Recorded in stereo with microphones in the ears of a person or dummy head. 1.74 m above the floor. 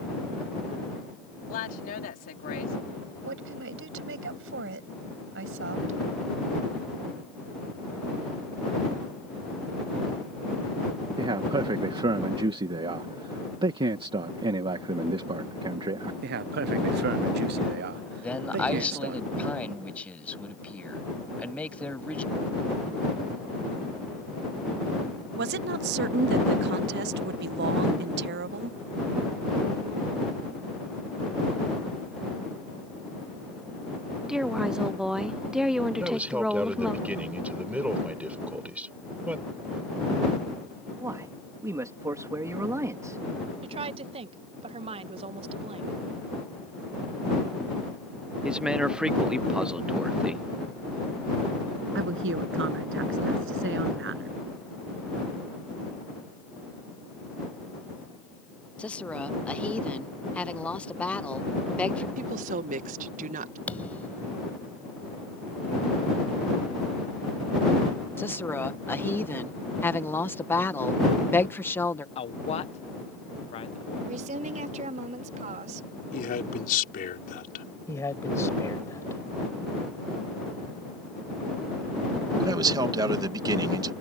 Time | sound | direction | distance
1.5 | a woman speaking | 60° left (ahead or behind) | ?
3.2 | a woman speaking | 85° right | ?
11.2 | a man speaking | 25° right (ahead or behind) | ?
16.2 | a man speaking | 65° right (ahead or behind) | ?
18.2 | a man speaking | 5° left (ahead or behind) | ?
25.4 | a woman speaking | 70° right (ahead or behind) | ?
34.3 | a woman speaking | centre (ahead or behind) | ?
36.0 | a man speaking | 5° right (ahead or behind) | ?
41.0 | a man speaking | 15° right (ahead or behind) | ?
43.6 | a woman speaking | 35° right (ahead or behind) | ?
48.5 | a man speaking | 5° right (ahead or behind) | ?
52.0 | a woman speaking | 80° right | ?
58.8 | a woman speaking | 5° left (ahead or behind) | ?
62.2 | a woman speaking | 50° right (ahead or behind) | ?
63.7 | a thud | 10° left (ahead or behind) | ?
68.2 | a woman speaking | 15° left (ahead or behind) | ?
72.2 | a man speaking | 35° left (ahead or behind) | ?
74.1 | a woman speaking | 45° right (ahead or behind) | ?
76.1 | a man speaking | 55° left (ahead or behind) | ?
77.9 | a man speaking | 15° left (ahead or behind) | ?
82.4 | a man speaking | 20° right (ahead or behind) | ?